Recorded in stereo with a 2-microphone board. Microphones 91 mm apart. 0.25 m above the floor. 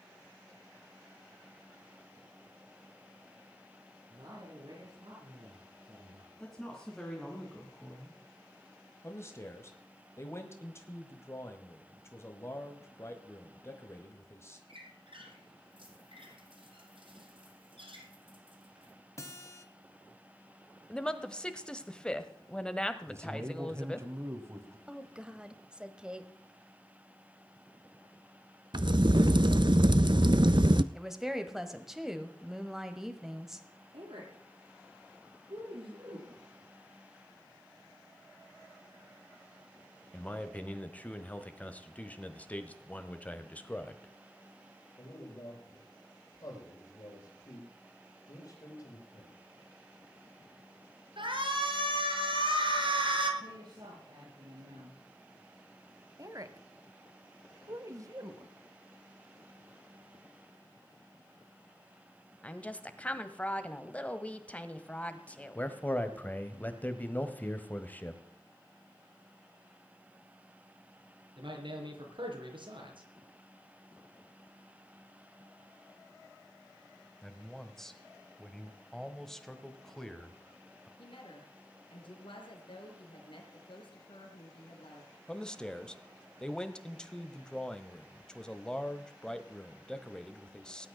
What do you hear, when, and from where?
4.1 s a man speaking: 50° right (ahead or behind), 4.5 m
6.4 s a woman speaking: 5° left (ahead or behind), 2.5 m
9.0 s a man speaking: 30° left (ahead or behind), 1.4 m
14.7 s a squeak: 85° right, 4 m
19.2 s a guitar: 35° left (ahead or behind), 1.7 m
20.9 s a woman speaking: 10° left (ahead or behind), 0.9 m
23.1 s a man speaking: 30° right (ahead or behind), 1.9 m
24.9 s a woman speaking: 10° right (ahead or behind), 1.0 m
28.7 s a crack: 60° right (ahead or behind), 0.6 m
30.9 s a woman speaking: 5° right (ahead or behind), 1.2 m
33.9 s a woman speaking: 75° right (ahead or behind), 7 m
40.1 s a man speaking: 15° left (ahead or behind), 1.2 m
45.0 s a man speaking: 50° left (ahead or behind), 5 m
51.2 s a shout: 75° right (ahead or behind), 5 m
53.4 s a woman speaking: 55° right (ahead or behind), 7 m
56.2 s a woman speaking: 40° right (ahead or behind), 1.2 m
62.4 s a woman speaking: 15° left (ahead or behind), 1.2 m
65.5 s a man speaking: 20° left (ahead or behind), 1.3 m
71.4 s a man speaking: 70° right (ahead or behind), 4.5 m
77.2 s a man speaking: 5° left (ahead or behind), 1.4 m
81.0 s a woman speaking: 75° left (ahead or behind), 4 m
85.3 s a man speaking: 10° left (ahead or behind), 1.0 m